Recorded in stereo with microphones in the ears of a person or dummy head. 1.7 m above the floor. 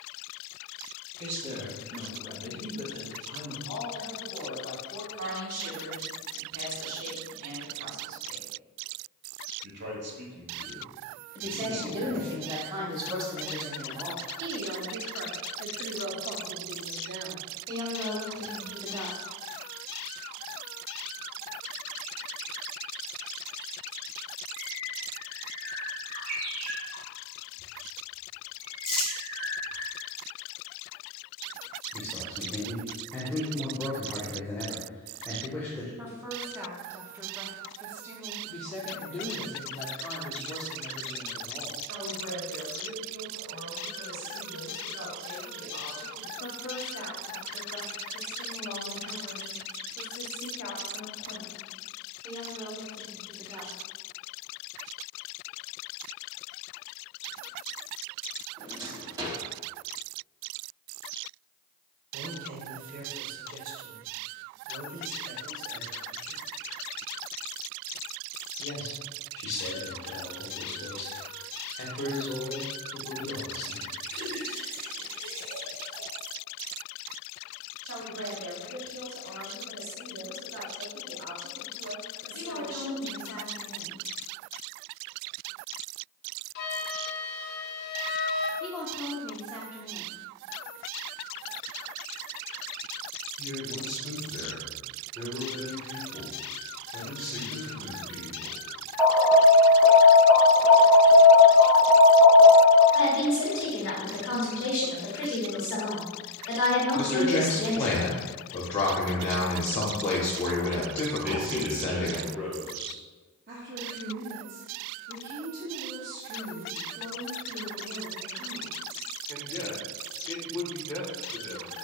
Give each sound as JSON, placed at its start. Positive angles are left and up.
{"t": 1.2, "sound": "a woman speaking", "side_deg": -40, "distance_m": 1.8}
{"t": 3.7, "sound": "a man speaking", "side_deg": 75, "distance_m": 1.8}
{"t": 5.1, "sound": "a woman speaking", "side_deg": -70, "distance_m": 1.5}
{"t": 9.6, "sound": "a man speaking", "side_deg": -60, "distance_m": 1.2}
{"t": 11.3, "sound": "a woman speaking", "side_deg": -25, "distance_m": 0.9}
{"t": 14.4, "sound": "a woman speaking", "side_deg": -55, "distance_m": 0.7}
{"t": 17.7, "sound": "a woman speaking", "side_deg": -15, "distance_m": 0.8}
{"t": 24.6, "sound": "a bird", "side_deg": -70, "distance_m": 1.3}
{"t": 28.8, "sound": "crumpling", "side_deg": 25, "distance_m": 0.9}
{"t": 31.9, "sound": "a man speaking", "side_deg": 10, "distance_m": 0.8}
{"t": 36.0, "sound": "a woman speaking", "side_deg": -10, "distance_m": 0.6}
{"t": 38.4, "sound": "a woman speaking", "side_deg": 40, "distance_m": 0.7}
{"t": 41.9, "sound": "a woman speaking", "side_deg": -70, "distance_m": 2.0}
{"t": 46.4, "sound": "a woman speaking", "side_deg": 85, "distance_m": 1.5}
{"t": 52.2, "sound": "a woman speaking", "side_deg": -20, "distance_m": 0.9}
{"t": 58.6, "sound": "a drawer", "side_deg": -20, "distance_m": 1.5}
{"t": 62.1, "sound": "a man speaking", "side_deg": -45, "distance_m": 0.8}
{"t": 68.6, "sound": "a man speaking", "side_deg": 65, "distance_m": 1.2}
{"t": 74.1, "sound": "a splash", "side_deg": -45, "distance_m": 1.8}
{"t": 77.8, "sound": "a woman speaking", "side_deg": -80, "distance_m": 1.3}
{"t": 82.3, "sound": "a woman speaking", "side_deg": 70, "distance_m": 1.7}
{"t": 86.5, "sound": "a flute", "side_deg": 60, "distance_m": 0.7}
{"t": 88.6, "sound": "a woman speaking", "side_deg": 20, "distance_m": 0.7}
{"t": 93.4, "sound": "a man speaking", "side_deg": 25, "distance_m": 1.5}
{"t": 99.0, "sound": "an alarm", "side_deg": -5, "distance_m": 1.0}
{"t": 102.9, "sound": "a woman speaking", "side_deg": 70, "distance_m": 1.9}
{"t": 107.0, "sound": "a man speaking", "side_deg": 40, "distance_m": 0.8}
{"t": 111.2, "sound": "a man speaking", "side_deg": -10, "distance_m": 0.9}
{"t": 113.5, "sound": "a woman speaking", "side_deg": -35, "distance_m": 0.8}
{"t": 119.3, "sound": "a man speaking", "side_deg": 10, "distance_m": 1.2}